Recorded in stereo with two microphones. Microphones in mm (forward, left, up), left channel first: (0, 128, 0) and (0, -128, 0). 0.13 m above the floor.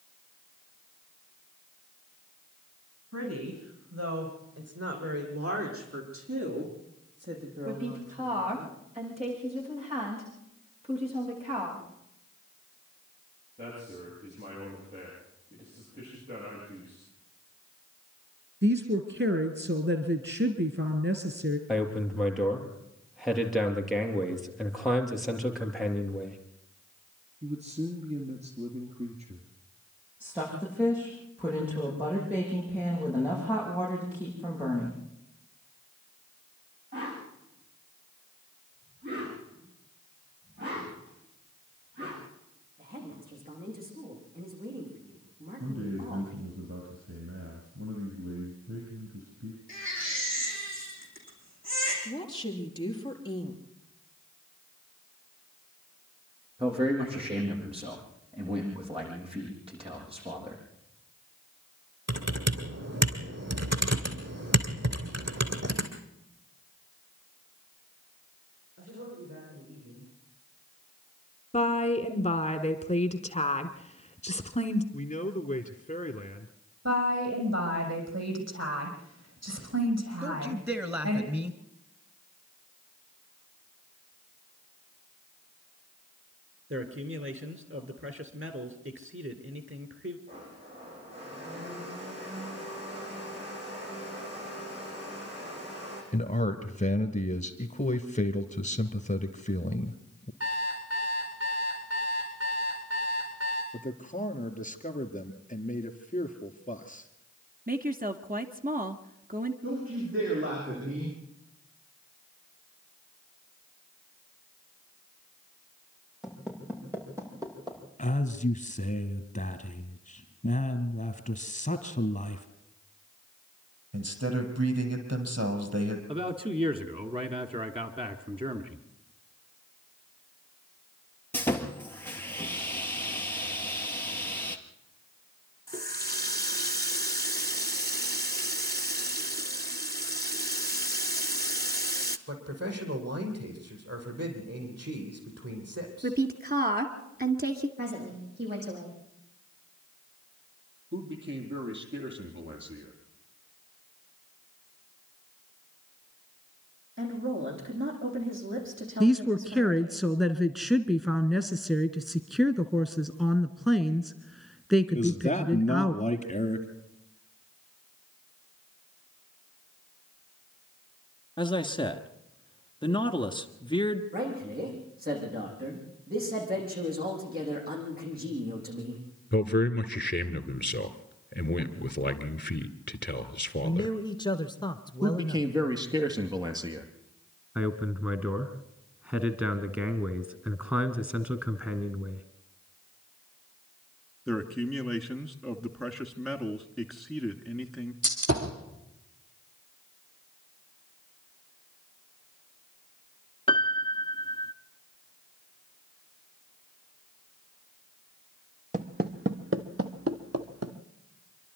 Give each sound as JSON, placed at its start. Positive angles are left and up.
{"t": 3.1, "sound": "a woman speaking", "side_deg": -80, "distance_m": 7.5}
{"t": 7.7, "sound": "a woman speaking", "side_deg": -25, "distance_m": 9.0}
{"t": 13.6, "sound": "a man speaking", "side_deg": -40, "distance_m": 9.0}
{"t": 18.6, "sound": "a woman speaking", "side_deg": -55, "distance_m": 2.5}
{"t": 21.7, "sound": "a man speaking", "side_deg": 0, "distance_m": 3.0}
{"t": 27.4, "sound": "a man speaking", "side_deg": -25, "distance_m": 2.5}
{"t": 30.2, "sound": "a woman speaking", "side_deg": -5, "distance_m": 6.5}
{"t": 36.9, "sound": "a whoosh", "side_deg": -45, "distance_m": 7.5}
{"t": 42.8, "sound": "a woman speaking", "side_deg": -35, "distance_m": 9.0}
{"t": 45.6, "sound": "a man speaking", "side_deg": -70, "distance_m": 4.0}
{"t": 49.7, "sound": "a baby crying", "side_deg": -50, "distance_m": 5.5}
{"t": 52.0, "sound": "a woman speaking", "side_deg": 15, "distance_m": 3.0}
{"t": 56.6, "sound": "a man speaking", "side_deg": -20, "distance_m": 7.5}
{"t": 62.1, "sound": "typing on a keyboard", "side_deg": -80, "distance_m": 2.0}
{"t": 68.8, "sound": "a man speaking", "side_deg": -70, "distance_m": 9.0}
{"t": 71.5, "sound": "a woman speaking", "side_deg": 25, "distance_m": 1.1}
{"t": 74.9, "sound": "a man speaking", "side_deg": 30, "distance_m": 1.4}
{"t": 76.8, "sound": "a woman speaking", "side_deg": -75, "distance_m": 5.5}
{"t": 80.2, "sound": "a man speaking", "side_deg": -10, "distance_m": 1.1}
{"t": 86.7, "sound": "a man speaking", "side_deg": -50, "distance_m": 2.5}
{"t": 90.3, "sound": "a blender", "side_deg": -45, "distance_m": 8.0}
{"t": 96.1, "sound": "a man speaking", "side_deg": 30, "distance_m": 1.4}
{"t": 100.4, "sound": "an alarm clock", "side_deg": -75, "distance_m": 7.0}
{"t": 103.7, "sound": "a man speaking", "side_deg": 30, "distance_m": 1.9}
{"t": 107.7, "sound": "a woman speaking", "side_deg": -35, "distance_m": 1.3}
{"t": 109.6, "sound": "a man speaking", "side_deg": -55, "distance_m": 7.5}
{"t": 116.2, "sound": "footsteps", "side_deg": -5, "distance_m": 6.5}
{"t": 118.0, "sound": "a man speaking", "side_deg": 30, "distance_m": 1.7}
{"t": 123.9, "sound": "a man speaking", "side_deg": -70, "distance_m": 3.5}
{"t": 126.1, "sound": "a man speaking", "side_deg": -20, "distance_m": 1.6}
{"t": 131.3, "sound": "sawing", "side_deg": 10, "distance_m": 1.6}
{"t": 135.7, "sound": "a running tap", "side_deg": -40, "distance_m": 0.9}
{"t": 142.3, "sound": "a man speaking", "side_deg": -75, "distance_m": 4.0}
{"t": 146.0, "sound": "a woman speaking", "side_deg": -35, "distance_m": 1.7}
{"t": 147.8, "sound": "a woman speaking", "side_deg": -45, "distance_m": 8.0}
{"t": 150.9, "sound": "a man speaking", "side_deg": -45, "distance_m": 4.0}
{"t": 157.0, "sound": "a woman speaking", "side_deg": -50, "distance_m": 5.5}
{"t": 159.0, "sound": "a woman speaking", "side_deg": 0, "distance_m": 1.4}
{"t": 164.9, "sound": "a man speaking", "side_deg": 30, "distance_m": 1.9}
{"t": 171.4, "sound": "a man speaking", "side_deg": 20, "distance_m": 1.4}
{"t": 174.1, "sound": "a man speaking", "side_deg": -35, "distance_m": 7.0}
{"t": 179.3, "sound": "a man speaking", "side_deg": 45, "distance_m": 1.4}
{"t": 183.6, "sound": "a man speaking", "side_deg": 20, "distance_m": 1.0}
{"t": 185.0, "sound": "a man speaking", "side_deg": -15, "distance_m": 2.5}
{"t": 187.6, "sound": "a man speaking", "side_deg": -5, "distance_m": 1.5}
{"t": 194.3, "sound": "a man speaking", "side_deg": 0, "distance_m": 1.4}
{"t": 198.0, "sound": "a gunshot", "side_deg": -65, "distance_m": 3.0}
{"t": 203.5, "sound": "a piano", "side_deg": 20, "distance_m": 0.8}
{"t": 208.7, "sound": "footsteps", "side_deg": -30, "distance_m": 1.0}